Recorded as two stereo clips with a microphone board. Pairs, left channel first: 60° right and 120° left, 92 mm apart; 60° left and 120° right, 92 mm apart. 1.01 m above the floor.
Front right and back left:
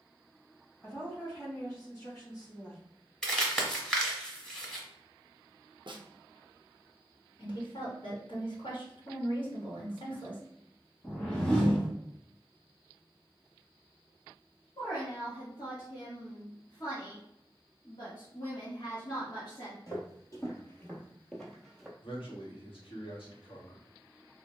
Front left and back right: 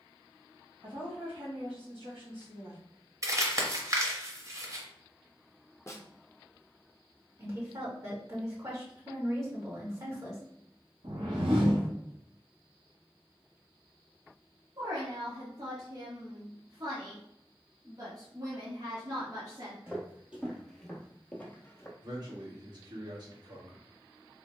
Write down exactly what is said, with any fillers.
I followed Lord Henrietta's instructions to the letter. And he felt that though his questions were unreasonable and senseless, Coronel had thought him funny, but women had not much sense. Eventually, his curiosity caught on.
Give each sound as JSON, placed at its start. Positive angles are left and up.
{"t": 0.8, "sound": "a woman speaking", "azimuth_deg": -115, "distance_m": 1.9}
{"t": 3.2, "sound": "crumpling", "azimuth_deg": -140, "distance_m": 1.0}
{"t": 5.9, "sound": "a snare drum", "azimuth_deg": 115, "distance_m": 0.6}
{"t": 7.4, "sound": "a woman speaking", "azimuth_deg": -70, "distance_m": 1.4}
{"t": 11.0, "sound": "a whoosh", "azimuth_deg": -135, "distance_m": 1.1}
{"t": 14.8, "sound": "a woman speaking", "azimuth_deg": -90, "distance_m": 1.2}
{"t": 19.9, "sound": "footsteps", "azimuth_deg": -65, "distance_m": 1.3}
{"t": 22.0, "sound": "a man speaking", "azimuth_deg": -80, "distance_m": 1.5}